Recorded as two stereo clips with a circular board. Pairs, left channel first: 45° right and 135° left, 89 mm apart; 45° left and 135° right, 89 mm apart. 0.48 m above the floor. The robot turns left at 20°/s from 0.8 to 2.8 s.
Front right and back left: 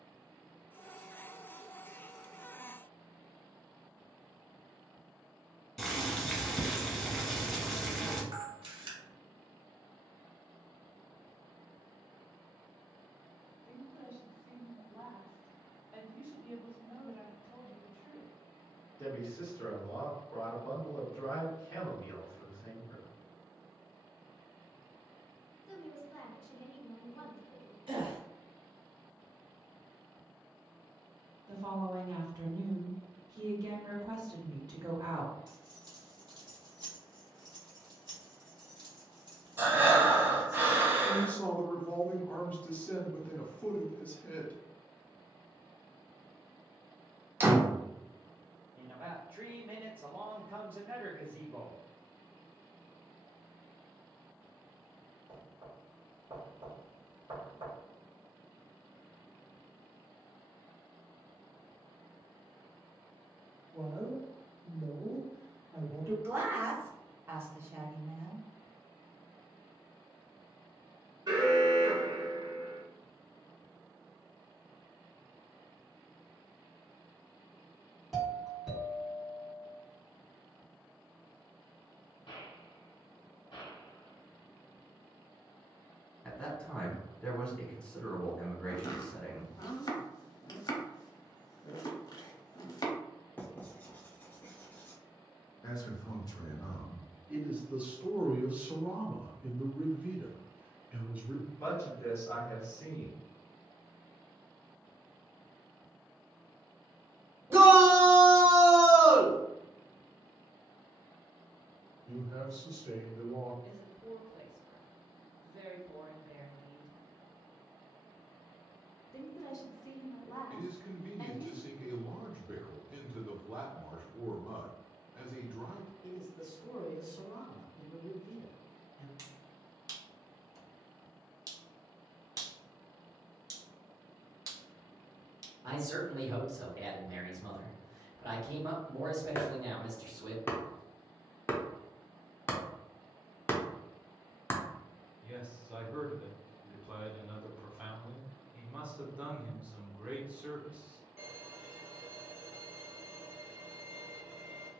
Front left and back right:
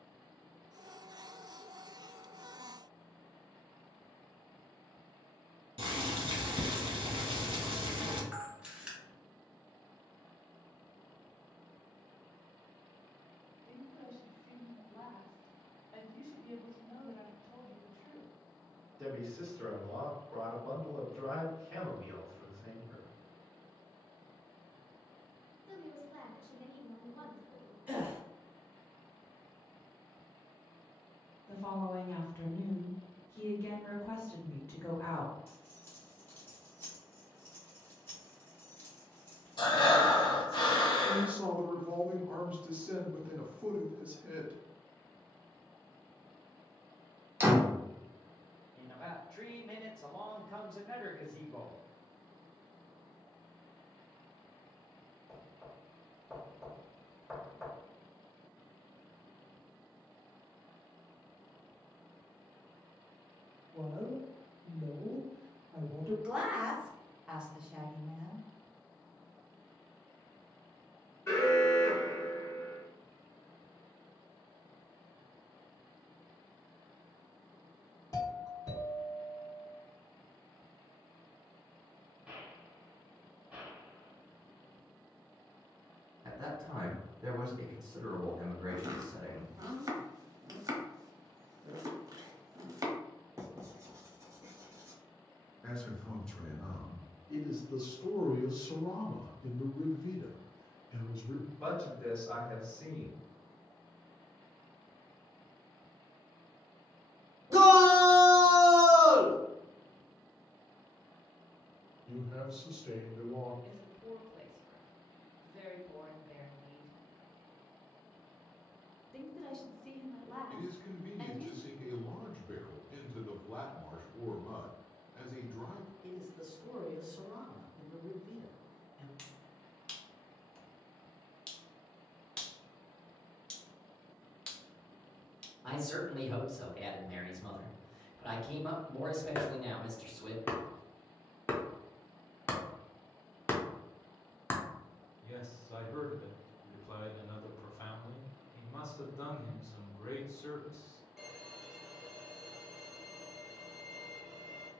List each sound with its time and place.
5.8 s boiling: 130° right, 1.0 m
8.3 s a camera shutter: 145° left, 1.2 m
13.7 s a woman speaking: 85° left, 1.3 m
19.0 s a man speaking: 35° right, 1.3 m
25.7 s a woman speaking: 10° right, 1.8 m
27.9 s a gasp: 155° left, 1.1 m
31.5 s a woman speaking: 105° left, 1.3 m
35.5 s keys jangling: 110° left, 1.6 m
39.6 s breathing: 70° left, 0.7 m
41.0 s a woman speaking: 90° right, 0.7 m
47.4 s a door slam: straight behind, 0.8 m
48.8 s a man speaking: 110° left, 1.2 m
55.3 s knocking: 140° left, 1.0 m
63.7 s a woman speaking: straight behind, 1.1 m
66.2 s a woman speaking: 155° left, 1.0 m
71.3 s an alarm: 100° left, 1.0 m
78.1 s a doorbell: 45° left, 2.0 m
82.3 s a gunshot: 55° right, 1.8 m
86.2 s a man speaking: 120° right, 1.2 m
88.7 s chopping: 85° right, 0.6 m
93.4 s writing: 105° right, 1.0 m
95.6 s a man speaking: 35° right, 0.9 m
97.3 s a man speaking: 65° left, 1.2 m
101.6 s a woman speaking: 25° right, 1.3 m
107.5 s a shout: 170° right, 1.5 m
112.1 s a man speaking: 145° left, 1.4 m
113.6 s a woman speaking: 145° left, 1.1 m
119.1 s a woman speaking: 35° right, 0.9 m
120.5 s a man speaking: 90° left, 0.9 m
126.0 s a man speaking: 55° right, 1.9 m
129.2 s a finger snap: 120° left, 0.7 m
135.6 s a man speaking: 130° left, 1.3 m
139.3 s chopping: straight ahead, 0.5 m
145.2 s a man speaking: 75° left, 0.8 m
151.2 s a violin: 145° left, 0.9 m